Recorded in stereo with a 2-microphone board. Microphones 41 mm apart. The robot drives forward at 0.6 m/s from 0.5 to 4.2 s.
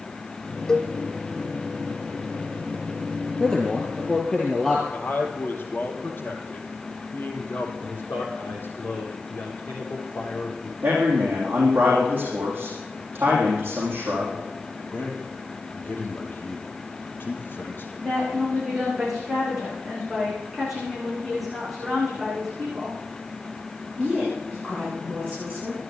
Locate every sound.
0.7 s a cowbell: 15° left (ahead or behind), 1.0 m
3.4 s a man speaking: 20° left (ahead or behind), 1.8 m; by 4.8 s 15° left (ahead or behind), 2 m
4.9 s a man speaking: 55° left (ahead or behind), 3 m
7.8 s a man speaking: 60° left (ahead or behind), 4.5 m
10.8 s a man speaking: 35° right (ahead or behind), 3.5 m
14.9 s a man speaking: 55° left (ahead or behind), 3.5 m
18.0 s a woman speaking: centre (ahead or behind), 8.5 m
24.0 s a woman speaking: 10° left (ahead or behind), 6 m